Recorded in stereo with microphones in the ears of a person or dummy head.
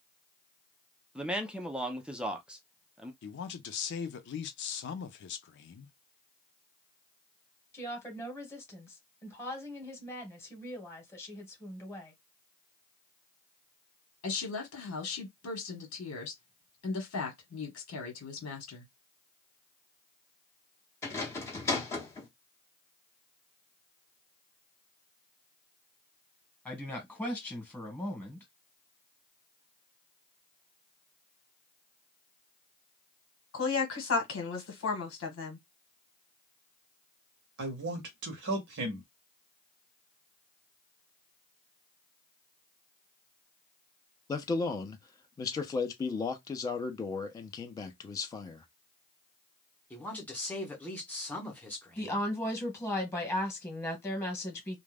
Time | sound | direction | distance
1.1 | a man speaking | 15° right (ahead or behind) | 0.6 m
3.2 | a woman speaking | 65° left (ahead or behind) | 0.6 m
7.7 | a woman speaking | 5° left (ahead or behind) | 1.3 m
14.2 | a woman speaking | 80° left | 1.2 m
21.0 | a rattle | 5° left (ahead or behind) | 1.0 m
26.6 | a man speaking | centre (ahead or behind) | 1.5 m
33.5 | a woman speaking | 70° left (ahead or behind) | 1.3 m
37.6 | a man speaking | 55° right (ahead or behind) | 0.8 m
44.3 | a man speaking | 10° left (ahead or behind) | 0.7 m
49.9 | a woman speaking | 15° left (ahead or behind) | 0.9 m
52.0 | a woman speaking | centre (ahead or behind) | 1.4 m